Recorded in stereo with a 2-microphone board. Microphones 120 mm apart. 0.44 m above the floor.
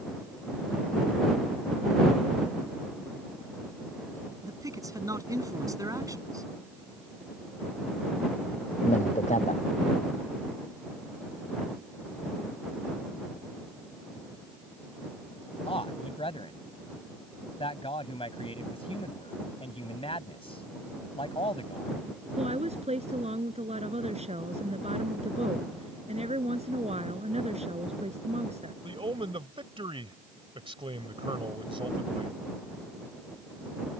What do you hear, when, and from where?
4.4 s a man speaking: 30° right (ahead or behind)
8.8 s a man speaking: 75° left (ahead or behind)
15.7 s a man speaking: 55° left (ahead or behind)
22.4 s a woman speaking: 65° right (ahead or behind)
28.8 s a man speaking: 50° right (ahead or behind)